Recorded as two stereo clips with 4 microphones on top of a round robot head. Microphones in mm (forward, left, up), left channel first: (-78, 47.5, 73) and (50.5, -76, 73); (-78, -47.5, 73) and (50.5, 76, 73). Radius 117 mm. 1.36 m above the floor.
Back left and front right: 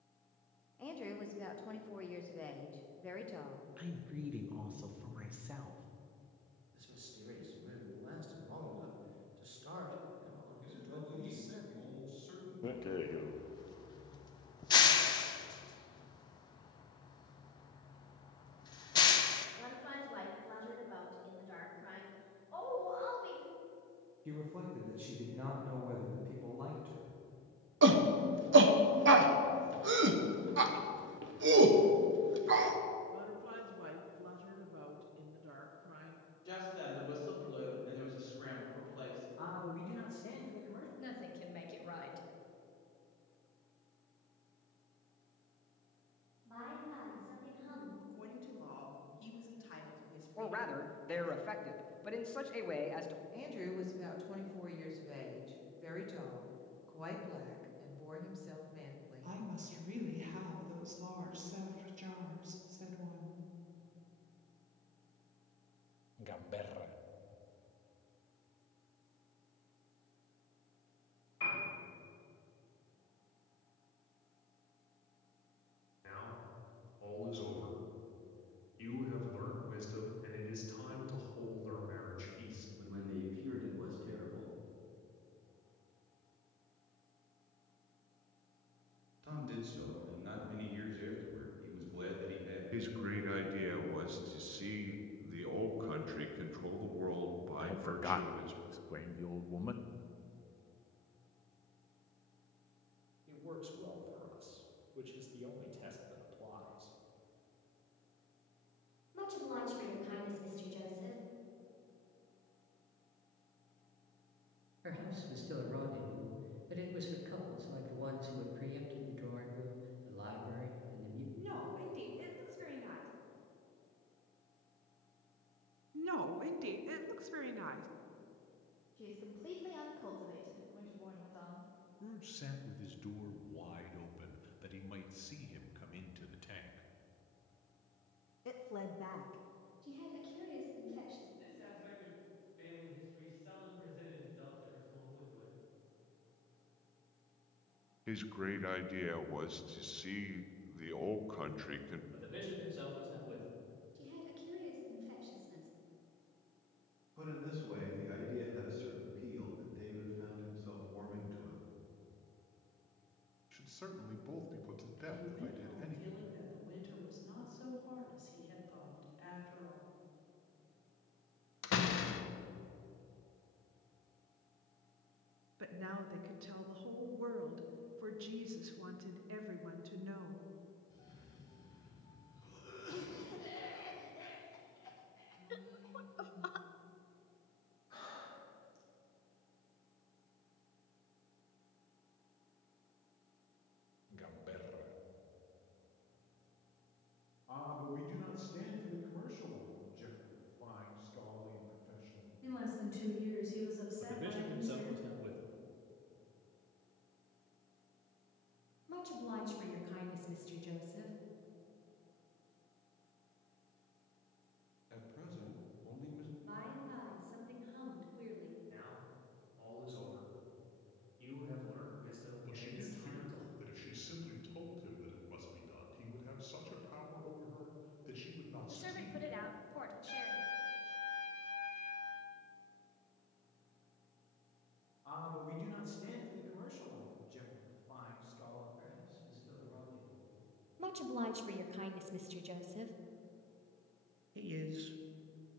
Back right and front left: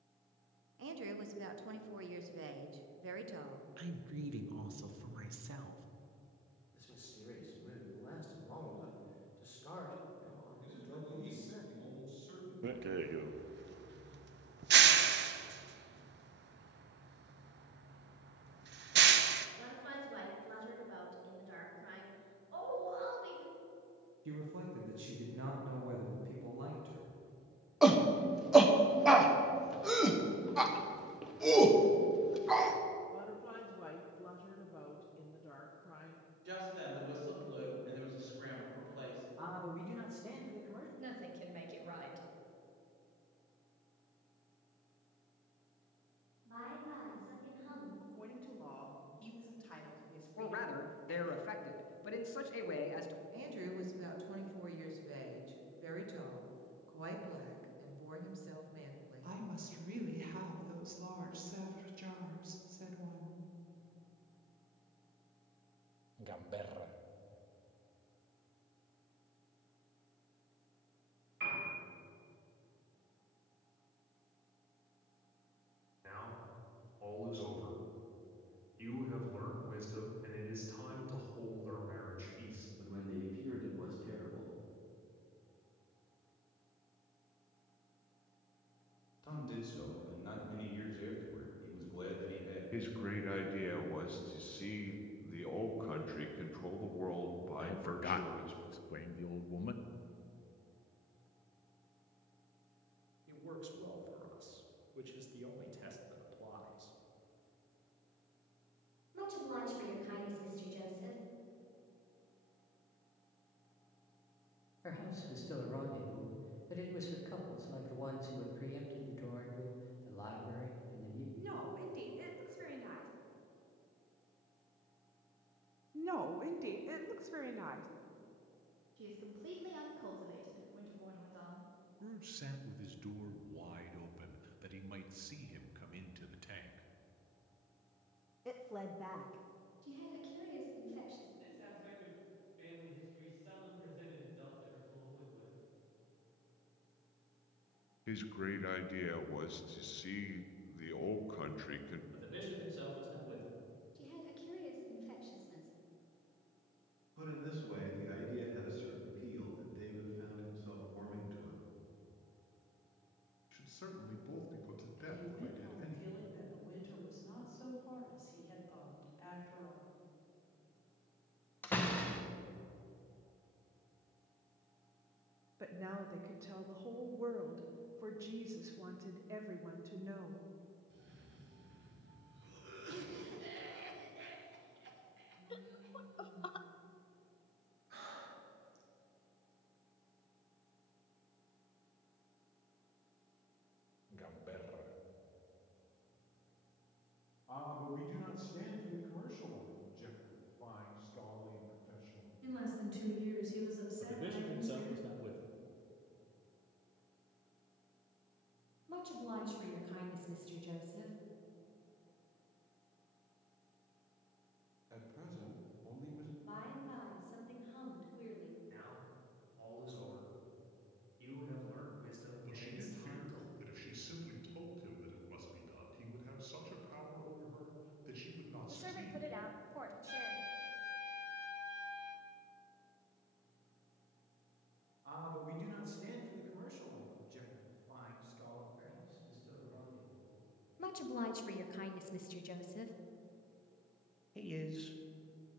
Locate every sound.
0.8 s a woman speaking: 55° left, 0.7 m
3.8 s a woman speaking: 40° left, 0.6 m
6.7 s a man speaking: 55° right, 1.7 m
10.6 s a man speaking: 50° left, 3 m
12.6 s a rattle: 70° left, 0.5 m
19.6 s a woman speaking: 55° left, 2 m
24.2 s a man speaking: 35° left, 0.9 m
27.8 s a shout: 45° right, 0.9 m
33.1 s a woman speaking: 55° right, 0.6 m
36.5 s a woman speaking: 70° left, 3.5 m
39.4 s a man speaking: 120° left, 1.4 m
41.0 s a woman speaking: 90° left, 1.6 m
46.5 s a woman speaking: 35° left, 3 m
48.0 s a woman speaking: 140° left, 2 m
50.4 s a man speaking: 140° right, 0.8 m
53.3 s a woman speaking: 45° left, 1.4 m
59.2 s a woman speaking: 5° left, 1.2 m
66.2 s a man speaking: 100° left, 0.6 m
71.4 s a piano: 70° left, 3.5 m
76.0 s a man speaking: 120° left, 2.5 m
82.8 s a man speaking: 30° right, 1.2 m
89.2 s a man speaking: 70° right, 1.8 m
92.7 s a man speaking: 55° right, 0.7 m
97.6 s a man speaking: 150° right, 0.5 m
103.3 s a man speaking: 15° left, 1.2 m
109.1 s a woman speaking: 80° left, 4 m
114.8 s a man speaking: 60° right, 1.6 m
121.3 s a woman speaking: 10° left, 1.1 m
125.9 s a woman speaking: 30° right, 0.5 m
129.0 s a woman speaking: 55° left, 1.0 m
132.0 s a man speaking: 80° left, 0.5 m
138.4 s a woman speaking: 135° left, 0.5 m
139.8 s a woman speaking: 25° left, 3 m
141.4 s a man speaking: 90° left, 3.5 m
148.1 s a man speaking: 130° right, 0.6 m
152.1 s a man speaking: 40° left, 3 m
153.9 s a woman speaking: 50° right, 1.7 m
157.2 s a man speaking: 30° left, 3 m
163.5 s a man speaking: 130° right, 0.9 m
165.0 s a woman speaking: 150° left, 2.5 m
171.6 s a door slam: 145° left, 0.7 m
175.6 s a woman speaking: 30° right, 0.7 m
180.9 s a cough: 65° left, 1.3 m
185.5 s laughter: 160° left, 0.6 m
187.9 s breathing: 70° left, 0.8 m
194.1 s a man speaking: 145° left, 1.0 m
197.5 s a man speaking: 160° left, 1.3 m
202.4 s a woman speaking: 60° left, 3.5 m
204.0 s a man speaking: 20° right, 0.6 m
208.9 s a woman speaking: 105° left, 2 m
214.9 s a man speaking: 115° left, 1.2 m
216.4 s a woman speaking: 80° right, 1.8 m
218.7 s a man speaking: 20° left, 3.5 m
222.4 s a man speaking: 80° left, 1.7 m
228.7 s a woman speaking: 120° left, 1.1 m
230.1 s a trumpet: 100° left, 2.5 m
235.1 s a man speaking: 75° left, 2 m
238.8 s a man speaking: 70° left, 4 m
240.8 s a woman speaking: 95° right, 0.8 m
244.3 s a man speaking: 50° right, 0.7 m